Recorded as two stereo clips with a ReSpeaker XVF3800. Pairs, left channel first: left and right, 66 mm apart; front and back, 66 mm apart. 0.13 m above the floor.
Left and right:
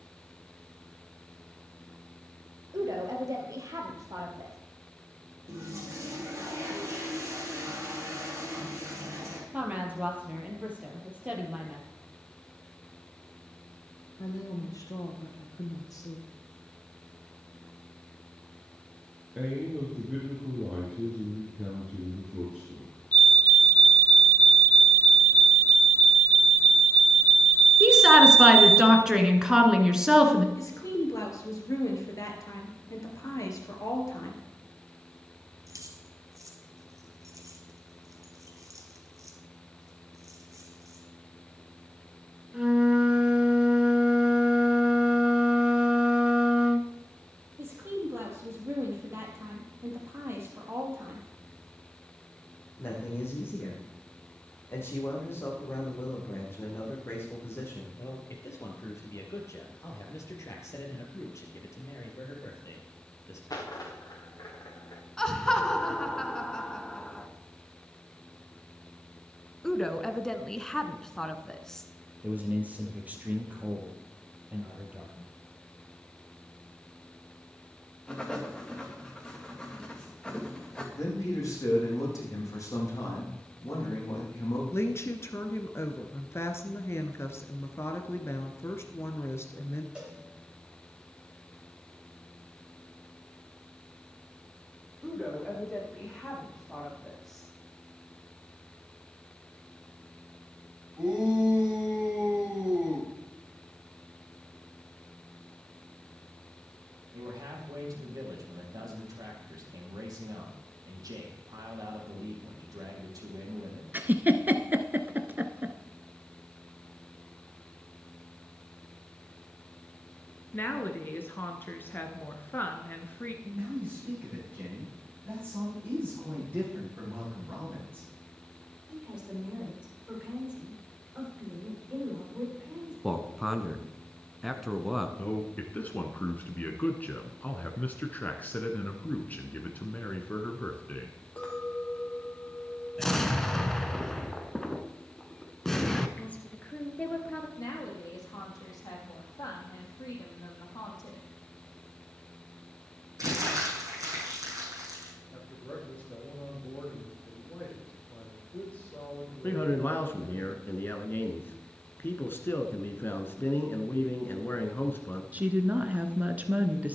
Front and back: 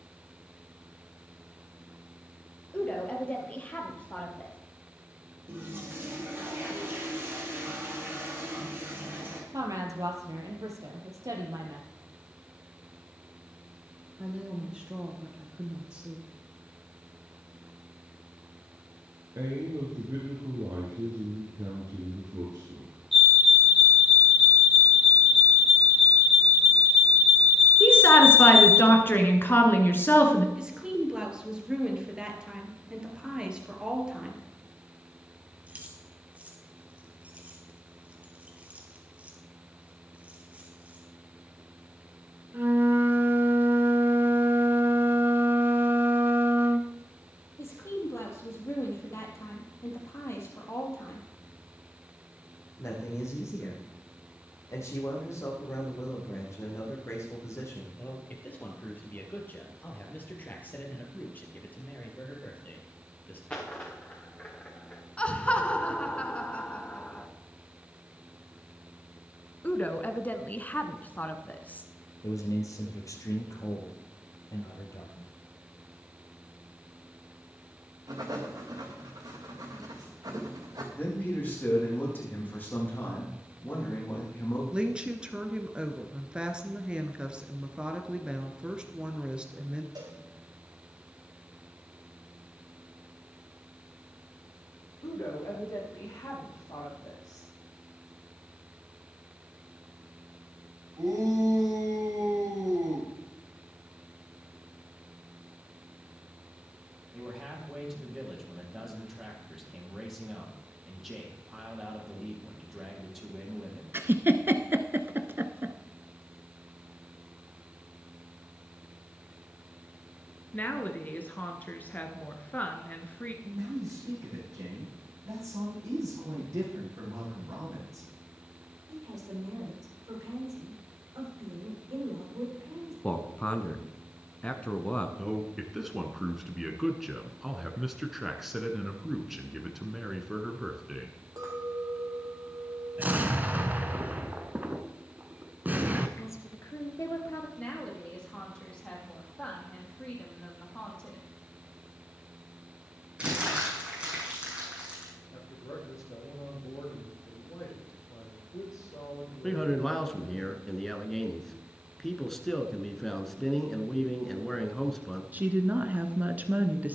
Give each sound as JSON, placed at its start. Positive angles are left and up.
{"t": 2.7, "sound": "a woman speaking", "azimuth_deg": -65, "distance_m": 3.0}
{"t": 5.5, "sound": "a toilet flushing", "azimuth_deg": -125, "distance_m": 3.5}
{"t": 9.5, "sound": "a woman speaking", "azimuth_deg": -155, "distance_m": 3.0}
{"t": 14.2, "sound": "a woman speaking", "azimuth_deg": 100, "distance_m": 3.0}
{"t": 19.4, "sound": "a man speaking", "azimuth_deg": -165, "distance_m": 3.5}
{"t": 23.1, "sound": "a fire alarm", "azimuth_deg": 80, "distance_m": 2.0}
{"t": 27.8, "sound": "a woman speaking", "azimuth_deg": -15, "distance_m": 1.9}
{"t": 30.6, "sound": "a woman speaking", "azimuth_deg": 105, "distance_m": 2.5}
{"t": 35.7, "sound": "keys jangling", "azimuth_deg": -115, "distance_m": 1.8}
{"t": 42.5, "sound": "a flute", "azimuth_deg": -155, "distance_m": 0.8}
{"t": 47.6, "sound": "a woman speaking", "azimuth_deg": -40, "distance_m": 3.5}
{"t": 52.8, "sound": "a man speaking", "azimuth_deg": 40, "distance_m": 4.5}
{"t": 58.0, "sound": "a man speaking", "azimuth_deg": 55, "distance_m": 3.0}
{"t": 63.5, "sound": "a dropped coin", "azimuth_deg": 70, "distance_m": 3.5}
{"t": 65.2, "sound": "laughter", "azimuth_deg": 30, "distance_m": 1.3}
{"t": 69.6, "sound": "a woman speaking", "azimuth_deg": 15, "distance_m": 1.1}
{"t": 72.2, "sound": "a man speaking", "azimuth_deg": -25, "distance_m": 2.5}
{"t": 78.1, "sound": "writing", "azimuth_deg": 170, "distance_m": 3.5}
{"t": 80.9, "sound": "a man speaking", "azimuth_deg": 60, "distance_m": 5.5}
{"t": 84.7, "sound": "a woman speaking", "azimuth_deg": 110, "distance_m": 1.5}
{"t": 90.0, "sound": "a cowbell", "azimuth_deg": -165, "distance_m": 3.0}
{"t": 95.0, "sound": "a woman speaking", "azimuth_deg": 5, "distance_m": 6.0}
{"t": 101.0, "sound": "a shout", "azimuth_deg": -160, "distance_m": 8.5}
{"t": 107.1, "sound": "a man speaking", "azimuth_deg": -95, "distance_m": 4.0}
{"t": 113.9, "sound": "a giggle", "azimuth_deg": -140, "distance_m": 0.8}
{"t": 120.5, "sound": "a woman speaking", "azimuth_deg": 50, "distance_m": 1.4}
{"t": 123.4, "sound": "a man speaking", "azimuth_deg": -150, "distance_m": 8.0}
{"t": 128.9, "sound": "a woman speaking", "azimuth_deg": -160, "distance_m": 8.5}
{"t": 133.0, "sound": "a man speaking", "azimuth_deg": 0, "distance_m": 1.1}
{"t": 135.2, "sound": "a man speaking", "azimuth_deg": 95, "distance_m": 1.1}
{"t": 141.4, "sound": "a clink", "azimuth_deg": 160, "distance_m": 2.0}
{"t": 143.0, "sound": "an explosion", "azimuth_deg": 165, "distance_m": 1.1}
{"t": 146.2, "sound": "a woman speaking", "azimuth_deg": 30, "distance_m": 2.0}
{"t": 147.6, "sound": "a woman speaking", "azimuth_deg": 70, "distance_m": 4.5}
{"t": 153.2, "sound": "crumpling", "azimuth_deg": -110, "distance_m": 7.5}
{"t": 155.3, "sound": "a man speaking", "azimuth_deg": 25, "distance_m": 5.5}
{"t": 159.4, "sound": "a man speaking", "azimuth_deg": 80, "distance_m": 1.4}
{"t": 165.3, "sound": "a woman speaking", "azimuth_deg": -135, "distance_m": 1.3}